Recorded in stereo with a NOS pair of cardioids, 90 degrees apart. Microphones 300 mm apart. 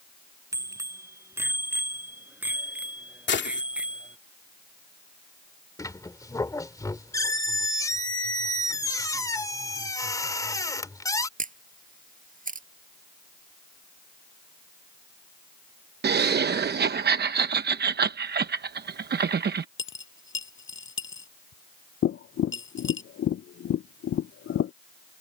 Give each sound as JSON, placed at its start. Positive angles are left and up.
{"t": 0.5, "sound": "a bicycle bell", "azimuth_deg": -10}
{"t": 3.3, "sound": "a gunshot", "azimuth_deg": 35}
{"t": 5.8, "sound": "a squeak", "azimuth_deg": 10}
{"t": 11.4, "sound": "a camera shutter", "azimuth_deg": -25}
{"t": 16.0, "sound": "laughter", "azimuth_deg": -35}
{"t": 19.8, "sound": "a dropped coin", "azimuth_deg": 45}
{"t": 22.0, "sound": "tapping", "azimuth_deg": 45}